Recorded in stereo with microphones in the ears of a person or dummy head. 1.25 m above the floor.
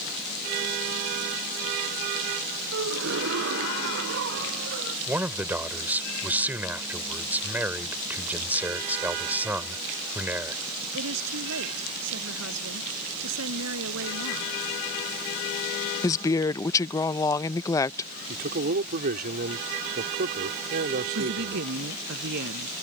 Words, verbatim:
One of the daughters was soon afterwards married to Genseric's eldest son, Huneric. It is too late, said her husband, to send Mary away now. His beard, which had grown long in neglect, he took a little provision and of cooker and of sleep. The beginning of the end.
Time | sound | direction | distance
2.7 | a gasp | 60° right (ahead or behind) | ?
5.1 | a man speaking | 10° right (ahead or behind) | ?
10.9 | a woman speaking | 90° right | ?
16.0 | a woman speaking | 20° left (ahead or behind) | ?
18.3 | a man speaking | 45° right (ahead or behind) | ?
21.1 | a woman speaking | 60° right (ahead or behind) | ?